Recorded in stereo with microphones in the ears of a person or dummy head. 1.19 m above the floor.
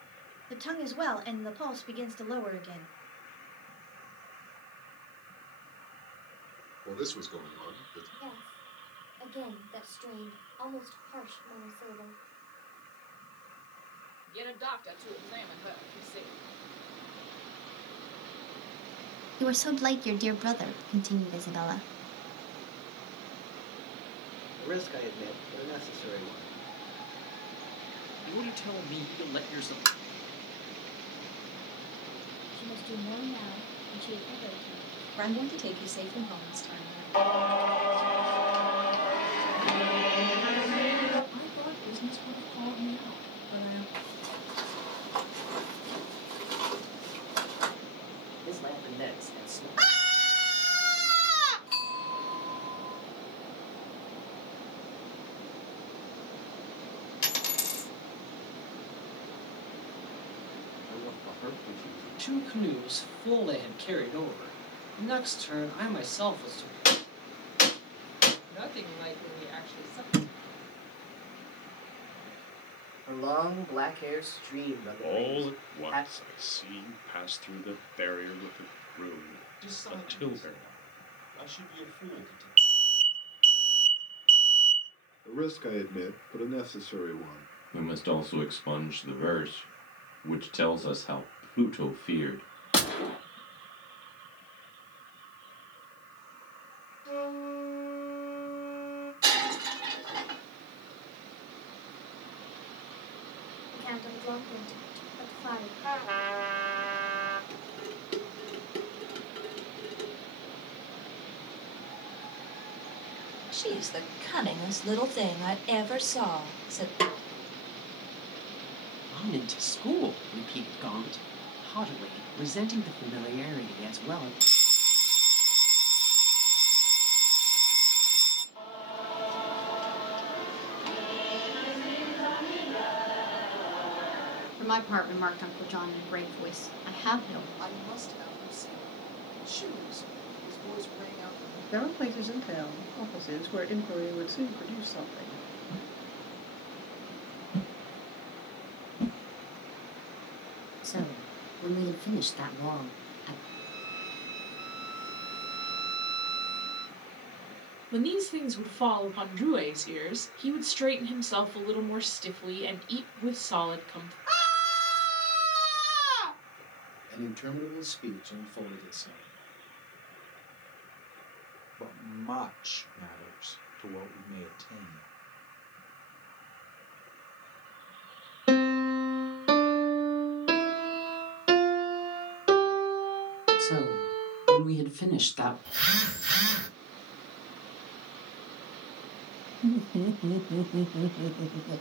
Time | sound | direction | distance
0.5 | a woman speaking | centre (ahead or behind) | 1.3 m
6.8 | a man speaking | 10° right (ahead or behind) | 1.4 m
8.2 | a woman speaking | 15° right (ahead or behind) | 2.5 m
14.3 | a woman speaking | 25° right (ahead or behind) | 2 m
19.4 | a woman speaking | 75° right (ahead or behind) | 0.7 m
24.6 | a man speaking | 15° right (ahead or behind) | 1.6 m
28.2 | a man speaking | 45° left (ahead or behind) | 0.5 m
29.9 | tapping | 25° right (ahead or behind) | 1.8 m
32.5 | a woman speaking | 15° left (ahead or behind) | 0.8 m
35.2 | a woman speaking | 25° right (ahead or behind) | 1.7 m
37.1 | singing | 40° left (ahead or behind) | 0.8 m
41.3 | a woman speaking | 55° left (ahead or behind) | 0.9 m
43.9 | a zipper | 25° right (ahead or behind) | 2.0 m
48.5 | a man speaking | 10° left (ahead or behind) | 2 m
49.8 | a scream | 15° right (ahead or behind) | 2 m
51.7 | a bell | 75° left (ahead or behind) | 1.4 m
57.2 | a dropped coin | 50° left (ahead or behind) | 1.6 m
60.9 | a man speaking | 25° left (ahead or behind) | 1.1 m
62.2 | a man speaking | 5° right (ahead or behind) | 1.9 m
66.8 | a gunshot | 40° left (ahead or behind) | 0.9 m
68.5 | a woman speaking | centre (ahead or behind) | 1.7 m
70.1 | a thud | 20° right (ahead or behind) | 2 m
73.1 | a man speaking | 10° left (ahead or behind) | 2.5 m
75.0 | a man speaking | 35° left (ahead or behind) | 0.5 m
79.6 | a man speaking | 25° left (ahead or behind) | 1.9 m
82.6 | an alarm | 40° right (ahead or behind) | 0.8 m
85.2 | a man speaking | 35° left (ahead or behind) | 1.2 m
87.7 | a man speaking | 45° left (ahead or behind) | 0.8 m
92.7 | a gunshot | 25° left (ahead or behind) | 1.9 m
97.0 | a flute | 35° left (ahead or behind) | 0.8 m
99.2 | breaking glass | 25° right (ahead or behind) | 1.7 m
103.7 | a woman speaking | 15° left (ahead or behind) | 1.9 m
105.8 | a trumpet | 15° right (ahead or behind) | 2 m
107.5 | dishes clattering | 35° right (ahead or behind) | 2.5 m
113.5 | a woman speaking | 5° right (ahead or behind) | 2.5 m
117.0 | a snare drum | centre (ahead or behind) | 1.3 m
119.1 | a woman speaking | 10° right (ahead or behind) | 0.8 m
124.4 | a fire alarm | centre (ahead or behind) | 1.4 m
128.6 | singing | 25° left (ahead or behind) | 1.4 m
134.6 | a woman speaking | 70° left (ahead or behind) | 0.9 m
137.6 | a woman speaking | 20° right (ahead or behind) | 2.5 m
141.7 | a woman speaking | 5° left (ahead or behind) | 0.7 m
145.7 | a whoosh | 30° left (ahead or behind) | 0.6 m
150.8 | a woman speaking | 55° left (ahead or behind) | 1.1 m
153.4 | a violin | 5° right (ahead or behind) | 0.7 m
157.9 | a woman speaking | 35° right (ahead or behind) | 1.8 m
164.3 | a scream | 5° left (ahead or behind) | 1.7 m
167.1 | a man speaking | 55° left (ahead or behind) | 1.2 m
171.8 | a man speaking | 20° left (ahead or behind) | 0.5 m
178.5 | a piano | 30° right (ahead or behind) | 0.8 m
183.6 | a woman speaking | 75° left (ahead or behind) | 1.4 m
185.7 | a phone buzzing | 5° right (ahead or behind) | 3 m
189.6 | laughter | 55° right (ahead or behind) | 0.9 m